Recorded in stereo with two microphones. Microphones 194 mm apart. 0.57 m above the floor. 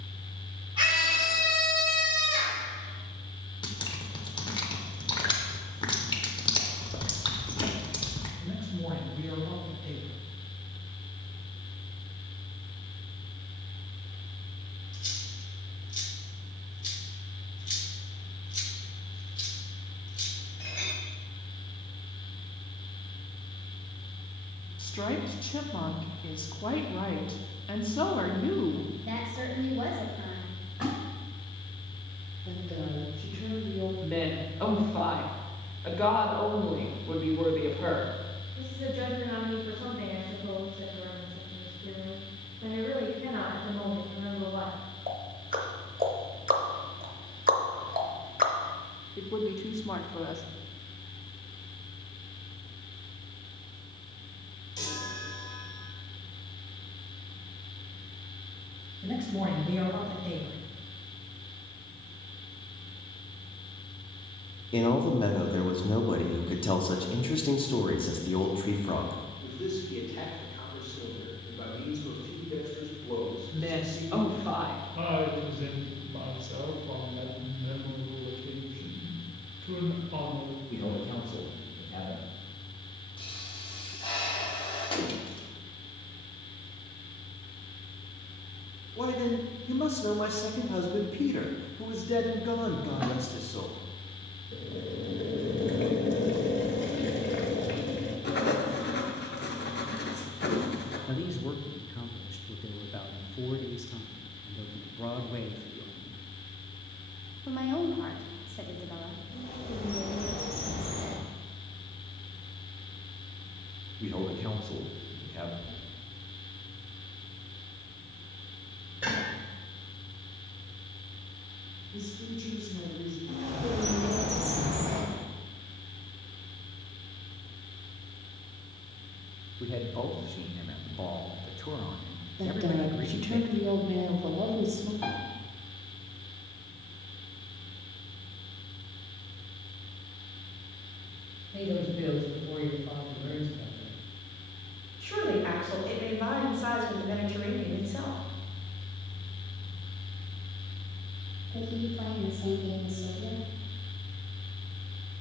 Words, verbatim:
Next morning, we are up at eight. Striped Chipmunk is quite right, and so are you. That certainly was a crime. And uh, she turned me over. Men, oh fine. A god only would be worthy of her. This is a judgment on me for something, I suppose, said Vernon, touching his feelings. But I really cannot at the moment remember what. It would be too smart for us. The next morning, we are up at daybreak. In all the meadow there was nobody who could tell such interesting stories as the old tree frog. With this he attacked the copper cylinder, and by means of a few dexterous blows, Men, succeeded... oh fie! I present myself on that memorable occasion to an honored... We held a council in the cabin. Why then, you must know my second husband Peter, who is dead and gone, God rest his soul. Now these work to be accomplished what they were about in four days' time, and opened a broad way for the army. For my own part, said Isabella, we held a council in the cabin. His features had risen. We had both seen him at the ball at the Turon, and that everybody agreed. She turned to the old man with a lovely smile. Pay those bills before your father learns about them. Surely, Axel, it may vie in size with the Mediterranean itself. Could he be playing the same game as Sylvia?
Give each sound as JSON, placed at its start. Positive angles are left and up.
{"t": 0.8, "sound": "a scream", "side_deg": -25, "distance_m": 3.0}
{"t": 3.6, "sound": "dripping", "side_deg": 25, "distance_m": 0.8}
{"t": 8.4, "sound": "a man speaking", "side_deg": -5, "distance_m": 3.5}
{"t": 14.9, "sound": "a dropped coin", "side_deg": 40, "distance_m": 1.1}
{"t": 20.6, "sound": "a clink", "side_deg": 10, "distance_m": 2.5}
{"t": 24.8, "sound": "a woman speaking", "side_deg": 25, "distance_m": 0.7}
{"t": 29.0, "sound": "a woman speaking", "side_deg": -35, "distance_m": 1.4}
{"t": 30.8, "sound": "a splash", "side_deg": -5, "distance_m": 2.5}
{"t": 32.5, "sound": "a woman speaking", "side_deg": 5, "distance_m": 1.8}
{"t": 34.0, "sound": "a woman speaking", "side_deg": 5, "distance_m": 1.6}
{"t": 38.6, "sound": "a woman speaking", "side_deg": -45, "distance_m": 1.8}
{"t": 45.1, "sound": "ticking", "side_deg": -50, "distance_m": 0.8}
{"t": 49.2, "sound": "a woman speaking", "side_deg": 15, "distance_m": 0.6}
{"t": 54.8, "sound": "a chime", "side_deg": 20, "distance_m": 0.9}
{"t": 59.0, "sound": "a man speaking", "side_deg": -5, "distance_m": 3.0}
{"t": 64.7, "sound": "a man speaking", "side_deg": 25, "distance_m": 0.7}
{"t": 69.4, "sound": "a man speaking", "side_deg": 35, "distance_m": 1.8}
{"t": 73.5, "sound": "a woman speaking", "side_deg": -10, "distance_m": 1.3}
{"t": 75.0, "sound": "a woman speaking", "side_deg": -45, "distance_m": 1.8}
{"t": 80.7, "sound": "a man speaking", "side_deg": 45, "distance_m": 1.3}
{"t": 83.2, "sound": "a pop", "side_deg": 25, "distance_m": 0.9}
{"t": 89.0, "sound": "a man speaking", "side_deg": 30, "distance_m": 0.7}
{"t": 93.0, "sound": "a splash", "side_deg": -5, "distance_m": 0.9}
{"t": 94.5, "sound": "boiling", "side_deg": 70, "distance_m": 1.1}
{"t": 98.2, "sound": "writing", "side_deg": 60, "distance_m": 0.8}
{"t": 101.1, "sound": "a man speaking", "side_deg": 15, "distance_m": 0.6}
{"t": 107.5, "sound": "a woman speaking", "side_deg": 10, "distance_m": 0.9}
{"t": 109.3, "sound": "a bird", "side_deg": 50, "distance_m": 1.1}
{"t": 114.0, "sound": "a man speaking", "side_deg": 5, "distance_m": 0.9}
{"t": 115.6, "sound": "knocking", "side_deg": -10, "distance_m": 1.8}
{"t": 121.9, "sound": "a woman speaking", "side_deg": 20, "distance_m": 3.0}
{"t": 123.3, "sound": "a bird", "side_deg": -35, "distance_m": 1.1}
{"t": 129.6, "sound": "a man speaking", "side_deg": 15, "distance_m": 0.6}
{"t": 132.4, "sound": "a woman speaking", "side_deg": -35, "distance_m": 0.9}
{"t": 135.0, "sound": "a piano", "side_deg": 10, "distance_m": 1.6}
{"t": 141.5, "sound": "a man speaking", "side_deg": 15, "distance_m": 3.0}
{"t": 145.0, "sound": "a woman speaking", "side_deg": 15, "distance_m": 2.5}
{"t": 151.5, "sound": "a woman speaking", "side_deg": 20, "distance_m": 2.5}